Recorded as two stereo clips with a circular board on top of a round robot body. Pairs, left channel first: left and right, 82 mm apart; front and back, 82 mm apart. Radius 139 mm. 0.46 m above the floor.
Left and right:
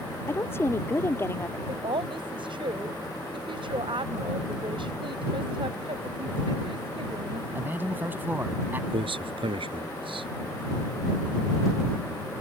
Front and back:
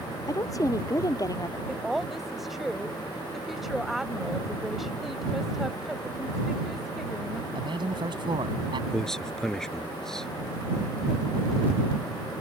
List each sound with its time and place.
0.3 s a woman speaking: 35° left
1.7 s a woman speaking: 95° right
7.5 s a man speaking: 160° right
8.9 s a man speaking: 85° right